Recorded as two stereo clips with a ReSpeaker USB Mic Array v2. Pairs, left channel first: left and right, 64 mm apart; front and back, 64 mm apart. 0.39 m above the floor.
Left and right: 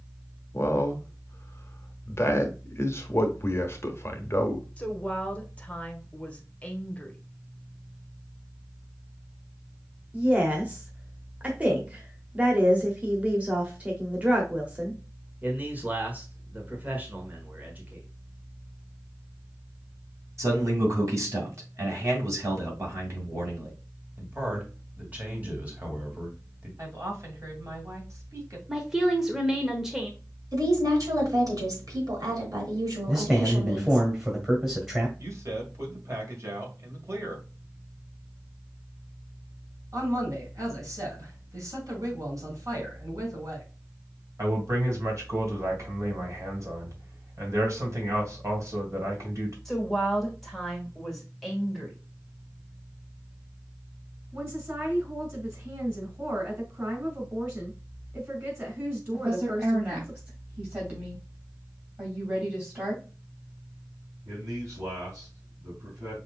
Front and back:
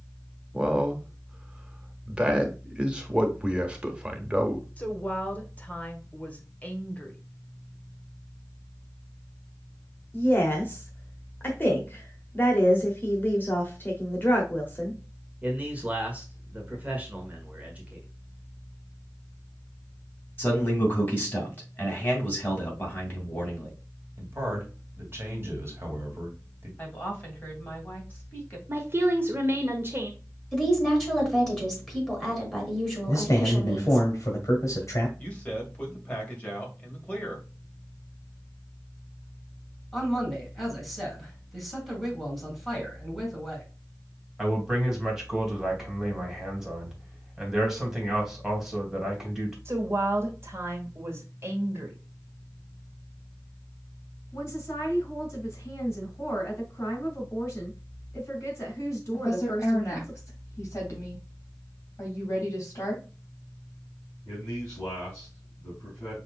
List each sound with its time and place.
0.5 s a man speaking: 115° left, 1.0 m
4.8 s a woman speaking: 40° left, 1.0 m
10.1 s a woman speaking: 35° right, 1.0 m
15.4 s a man speaking: 130° right, 1.3 m
20.4 s a man speaking: 55° right, 2 m
24.2 s a man speaking: 150° right, 2.0 m
26.8 s a woman speaking: 55° right, 2 m
28.7 s a woman speaking: 170° right, 0.9 m
30.5 s a woman speaking: 75° right, 2.5 m
33.1 s a man speaking: 30° right, 1.6 m
35.2 s a man speaking: 65° right, 1.7 m
39.9 s a man speaking: 85° right, 2.5 m
44.4 s a man speaking: 95° right, 2 m
49.6 s a woman speaking: 175° left, 1.8 m
54.3 s a woman speaking: 45° right, 3 m
59.1 s a woman speaking: 45° right, 3 m
64.2 s a man speaking: 70° right, 3 m